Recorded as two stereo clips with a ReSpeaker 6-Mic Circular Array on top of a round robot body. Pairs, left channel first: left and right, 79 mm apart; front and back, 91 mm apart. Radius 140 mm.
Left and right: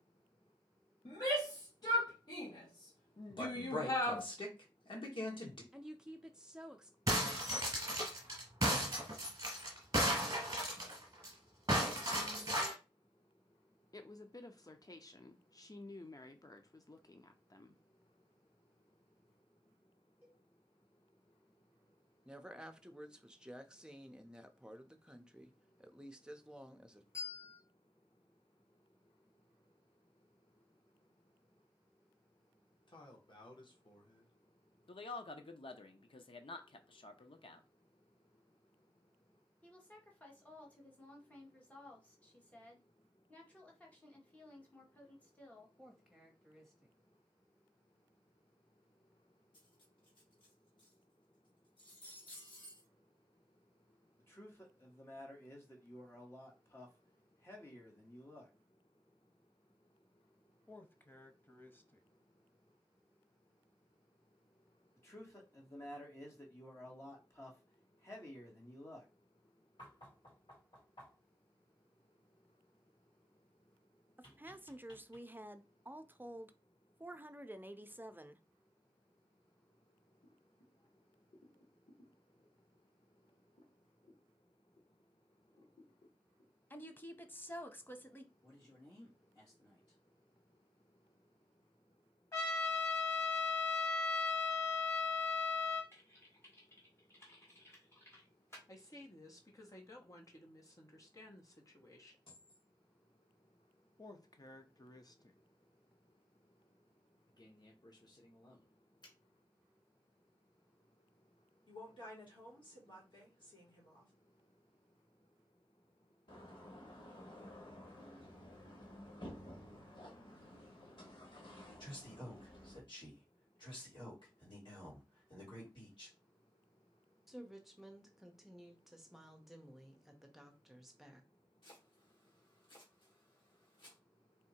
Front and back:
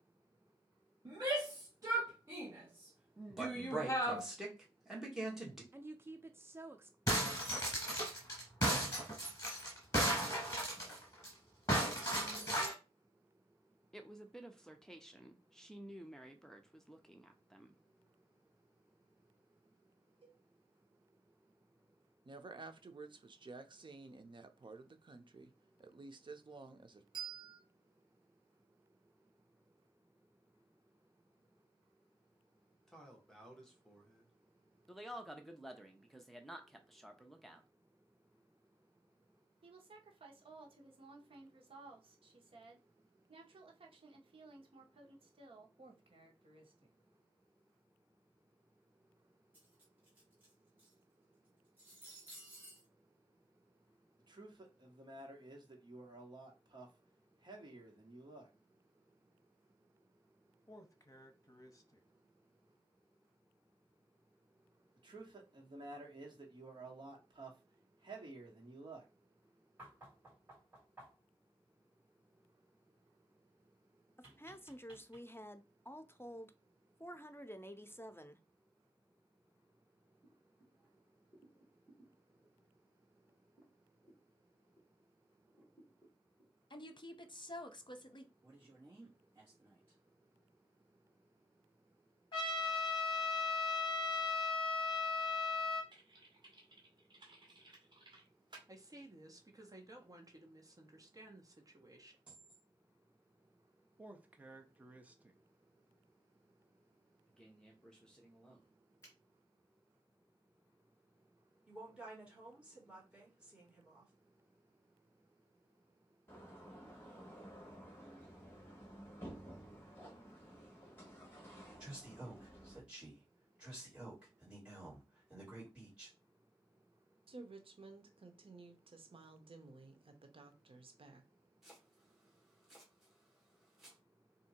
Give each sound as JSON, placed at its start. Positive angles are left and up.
{"t": 1.1, "sound": "a shout", "azimuth_deg": 130, "distance_m": 2.0}
{"t": 3.3, "sound": "a man speaking", "azimuth_deg": 95, "distance_m": 1.7}
{"t": 5.7, "sound": "a woman speaking", "azimuth_deg": -160, "distance_m": 0.6}
{"t": 7.1, "sound": "breaking glass", "azimuth_deg": -55, "distance_m": 1.1}
{"t": 13.9, "sound": "a woman speaking", "azimuth_deg": 85, "distance_m": 0.7}
{"t": 20.2, "sound": "a cowbell", "azimuth_deg": -165, "distance_m": 1.4}
{"t": 22.2, "sound": "a woman speaking", "azimuth_deg": -170, "distance_m": 0.7}
{"t": 27.1, "sound": "a bell", "azimuth_deg": 145, "distance_m": 1.3}
{"t": 32.9, "sound": "a man speaking", "azimuth_deg": 85, "distance_m": 1.3}
{"t": 34.9, "sound": "a man speaking", "azimuth_deg": 90, "distance_m": 0.6}
{"t": 39.6, "sound": "a woman speaking", "azimuth_deg": 165, "distance_m": 1.2}
{"t": 45.8, "sound": "a man speaking", "azimuth_deg": 180, "distance_m": 1.4}
{"t": 49.5, "sound": "cutlery clinking", "azimuth_deg": 110, "distance_m": 2.0}
{"t": 54.2, "sound": "a man speaking", "azimuth_deg": 150, "distance_m": 1.6}
{"t": 60.7, "sound": "a man speaking", "azimuth_deg": 35, "distance_m": 1.0}
{"t": 65.0, "sound": "a man speaking", "azimuth_deg": 145, "distance_m": 1.6}
{"t": 69.8, "sound": "knocking", "azimuth_deg": 105, "distance_m": 3.0}
{"t": 74.2, "sound": "a woman speaking", "azimuth_deg": -45, "distance_m": 0.6}
{"t": 80.2, "sound": "boiling", "azimuth_deg": 85, "distance_m": 1.3}
{"t": 86.7, "sound": "a woman speaking", "azimuth_deg": 25, "distance_m": 0.8}
{"t": 88.4, "sound": "a man speaking", "azimuth_deg": 125, "distance_m": 1.7}
{"t": 92.3, "sound": "a trumpet", "azimuth_deg": 40, "distance_m": 0.9}
{"t": 95.9, "sound": "typing on a keyboard", "azimuth_deg": 145, "distance_m": 1.8}
{"t": 98.7, "sound": "a woman speaking", "azimuth_deg": 130, "distance_m": 1.3}
{"t": 102.3, "sound": "a dropped coin", "azimuth_deg": 105, "distance_m": 2.0}
{"t": 104.0, "sound": "a man speaking", "azimuth_deg": 110, "distance_m": 1.0}
{"t": 107.3, "sound": "a man speaking", "azimuth_deg": 80, "distance_m": 1.1}
{"t": 109.0, "sound": "a finger snap", "azimuth_deg": 65, "distance_m": 2.0}
{"t": 111.7, "sound": "a woman speaking", "azimuth_deg": 100, "distance_m": 2.5}
{"t": 116.3, "sound": "a door slam", "azimuth_deg": 65, "distance_m": 1.1}
{"t": 121.8, "sound": "a man speaking", "azimuth_deg": 100, "distance_m": 2.5}
{"t": 127.3, "sound": "a woman speaking", "azimuth_deg": 180, "distance_m": 0.9}
{"t": 131.6, "sound": "chopping", "azimuth_deg": 95, "distance_m": 1.9}